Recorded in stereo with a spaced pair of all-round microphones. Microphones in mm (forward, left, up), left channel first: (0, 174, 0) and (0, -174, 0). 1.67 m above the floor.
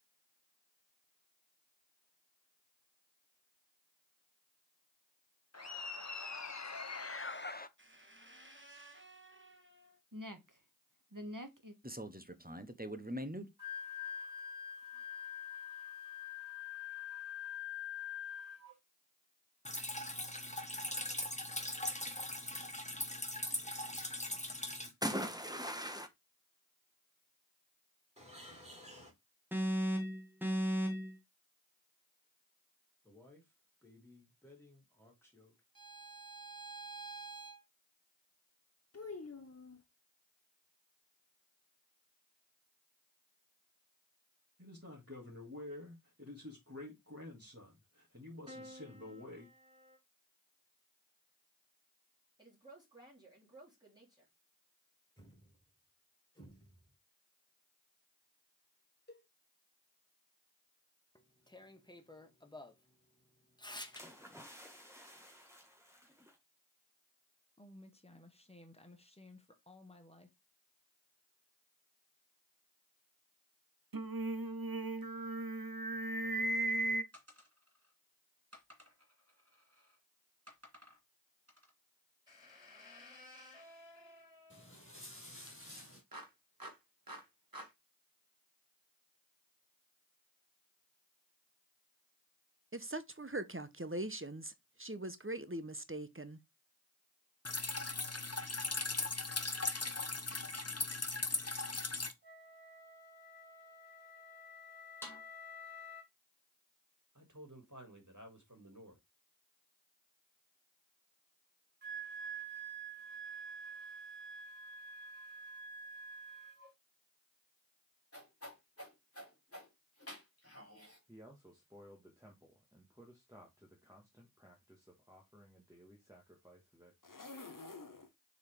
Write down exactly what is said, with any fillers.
Neck. The neck is... The soldiers replied that they would remain neutral. The wife, baby, bedding, ox yoke. It is not Governor Ware, it is his great-grandson, and you mustn't send him away. It is gross grandeur and gross good nature. Tearing paper above. Oh, Mitya, I'm ashamed. I'm ashamed for all my life. If such were her calculations, she was greatly mistaken. I told him finally that I was from the north. He also spoiled the temple and put a stop to the constant practice of offering a daily sacrifice that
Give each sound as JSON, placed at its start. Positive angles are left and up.
{"t": 5.5, "sound": "laughter", "side_deg": 45, "distance_m": 0.9}
{"t": 7.8, "sound": "a squeak", "side_deg": -35, "distance_m": 1.2}
{"t": 10.1, "sound": "a woman speaking", "side_deg": -60, "distance_m": 1.2}
{"t": 11.8, "sound": "a man speaking", "side_deg": -25, "distance_m": 0.8}
{"t": 13.6, "sound": "a flute", "side_deg": -55, "distance_m": 3.5}
{"t": 19.6, "sound": "dripping", "side_deg": 20, "distance_m": 1.2}
{"t": 25.0, "sound": "a splash", "side_deg": -10, "distance_m": 0.8}
{"t": 28.2, "sound": "a bird", "side_deg": -20, "distance_m": 3.0}
{"t": 29.5, "sound": "an alarm", "side_deg": -5, "distance_m": 1.8}
{"t": 33.0, "sound": "a man speaking", "side_deg": 5, "distance_m": 2.5}
{"t": 35.8, "sound": "a violin", "side_deg": -75, "distance_m": 0.9}
{"t": 38.9, "sound": "a child speaking", "side_deg": 45, "distance_m": 0.7}
{"t": 44.6, "sound": "a man speaking", "side_deg": -40, "distance_m": 2.0}
{"t": 48.5, "sound": "a piano", "side_deg": -15, "distance_m": 1.2}
{"t": 52.4, "sound": "a woman speaking", "side_deg": -10, "distance_m": 3.0}
{"t": 55.2, "sound": "a thud", "side_deg": 15, "distance_m": 3.0}
{"t": 59.1, "sound": "a cowbell", "side_deg": 30, "distance_m": 1.2}
{"t": 61.1, "sound": "tearing paper", "side_deg": 10, "distance_m": 0.9}
{"t": 63.9, "sound": "a splash", "side_deg": -10, "distance_m": 1.8}
{"t": 67.6, "sound": "a woman speaking", "side_deg": 15, "distance_m": 1.1}
{"t": 73.9, "sound": "singing", "side_deg": -75, "distance_m": 0.7}
{"t": 77.1, "sound": "a dropped coin", "side_deg": -45, "distance_m": 2.0}
{"t": 82.3, "sound": "a squeak", "side_deg": -10, "distance_m": 4.0}
{"t": 84.5, "sound": "footsteps", "side_deg": 35, "distance_m": 2.5}
{"t": 86.1, "sound": "a clap", "side_deg": -75, "distance_m": 1.5}
{"t": 92.7, "sound": "a woman speaking", "side_deg": -35, "distance_m": 0.7}
{"t": 97.5, "sound": "dripping", "side_deg": 45, "distance_m": 0.7}
{"t": 102.2, "sound": "a flute", "side_deg": -30, "distance_m": 2.5}
{"t": 105.0, "sound": "a snare drum", "side_deg": 5, "distance_m": 2.0}
{"t": 107.2, "sound": "a man speaking", "side_deg": -55, "distance_m": 2.5}
{"t": 111.8, "sound": "a flute", "side_deg": -30, "distance_m": 1.9}
{"t": 118.1, "sound": "a whoosh", "side_deg": 40, "distance_m": 3.0}
{"t": 121.1, "sound": "a man speaking", "side_deg": -10, "distance_m": 1.5}
{"t": 127.0, "sound": "a zipper", "side_deg": 65, "distance_m": 0.8}